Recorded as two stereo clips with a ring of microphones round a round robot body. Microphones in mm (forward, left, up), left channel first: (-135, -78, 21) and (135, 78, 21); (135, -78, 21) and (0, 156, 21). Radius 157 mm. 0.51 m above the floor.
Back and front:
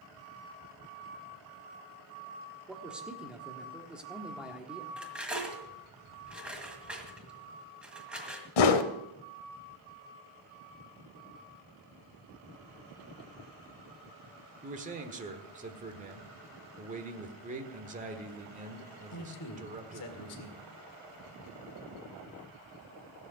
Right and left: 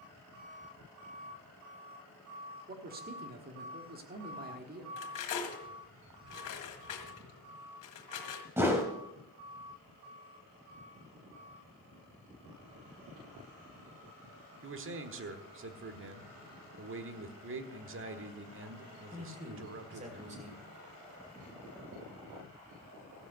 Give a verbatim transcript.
What we're speaking of, remember, is only my idea. You were saying, sir, said Ferdinand, awaiting with great anxiety the end of this interrupted routine.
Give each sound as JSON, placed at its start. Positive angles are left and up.
{"t": 2.7, "sound": "a man speaking", "azimuth_deg": 115, "distance_m": 1.5}
{"t": 5.0, "sound": "cutlery clinking", "azimuth_deg": -55, "distance_m": 1.8}
{"t": 8.6, "sound": "a whoosh", "azimuth_deg": -155, "distance_m": 0.9}
{"t": 14.6, "sound": "a man speaking", "azimuth_deg": 90, "distance_m": 1.4}
{"t": 19.1, "sound": "a man speaking", "azimuth_deg": -175, "distance_m": 2.0}